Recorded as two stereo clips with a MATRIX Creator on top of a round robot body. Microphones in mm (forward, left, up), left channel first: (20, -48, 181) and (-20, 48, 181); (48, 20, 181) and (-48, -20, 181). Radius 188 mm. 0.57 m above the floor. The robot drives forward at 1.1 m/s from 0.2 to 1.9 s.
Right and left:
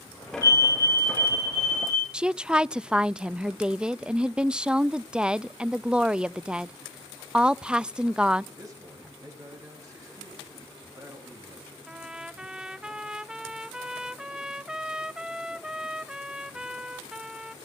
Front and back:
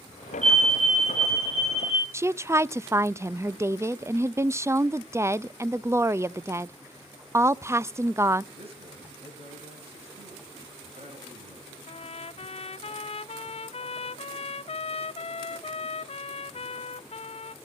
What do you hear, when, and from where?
0.4 s a fire alarm: 125° right, 7.5 m; by 2.0 s 135° right, 8.5 m
2.1 s a woman speaking: 175° right, 0.6 m
8.5 s a man speaking: 175° left, 6.5 m
11.9 s a trumpet: 30° left, 0.7 m